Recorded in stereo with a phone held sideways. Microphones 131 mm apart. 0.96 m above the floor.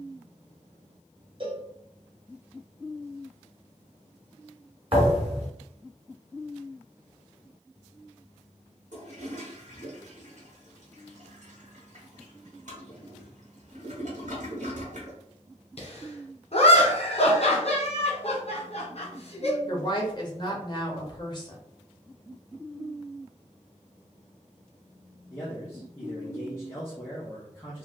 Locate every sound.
1.4 s a cowbell: 40° right (ahead or behind), 0.8 m
4.9 s a thud: 45° right (ahead or behind), 1.3 m
8.9 s a toilet flushing: 65° right (ahead or behind), 1.3 m
15.8 s laughter: 50° left (ahead or behind), 1.1 m
19.7 s a woman speaking: 35° left (ahead or behind), 0.9 m
25.3 s a man speaking: 20° left (ahead or behind), 0.7 m